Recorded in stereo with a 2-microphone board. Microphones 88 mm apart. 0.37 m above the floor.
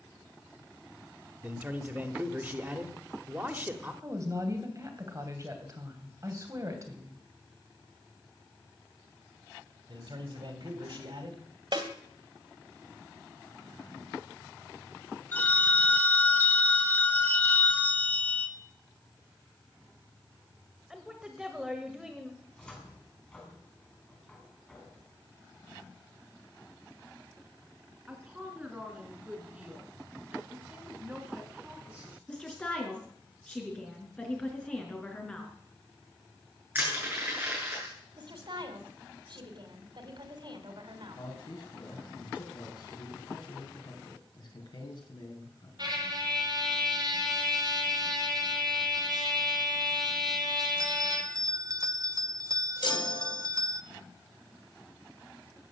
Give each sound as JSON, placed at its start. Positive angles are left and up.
{"t": 1.4, "sound": "a man speaking", "side_deg": -20, "distance_m": 1.5}
{"t": 4.0, "sound": "a woman speaking", "side_deg": -35, "distance_m": 2.5}
{"t": 9.9, "sound": "a man speaking", "side_deg": -55, "distance_m": 2.5}
{"t": 11.7, "sound": "a snare drum", "side_deg": -55, "distance_m": 2.0}
{"t": 15.3, "sound": "a phone ringing", "side_deg": 20, "distance_m": 1.6}
{"t": 20.9, "sound": "a woman speaking", "side_deg": -5, "distance_m": 1.7}
{"t": 22.4, "sound": "a cupboard door", "side_deg": 10, "distance_m": 4.0}
{"t": 28.1, "sound": "a woman speaking", "side_deg": -10, "distance_m": 4.0}
{"t": 32.3, "sound": "a woman speaking", "side_deg": 15, "distance_m": 4.0}
{"t": 36.8, "sound": "crushing", "side_deg": -20, "distance_m": 6.5}
{"t": 38.2, "sound": "a woman speaking", "side_deg": -60, "distance_m": 2.5}
{"t": 41.2, "sound": "a man speaking", "side_deg": 55, "distance_m": 4.0}
{"t": 45.8, "sound": "a trumpet", "side_deg": -50, "distance_m": 3.5}
{"t": 50.8, "sound": "a bell", "side_deg": -45, "distance_m": 0.5}
{"t": 52.8, "sound": "a chime", "side_deg": 60, "distance_m": 1.4}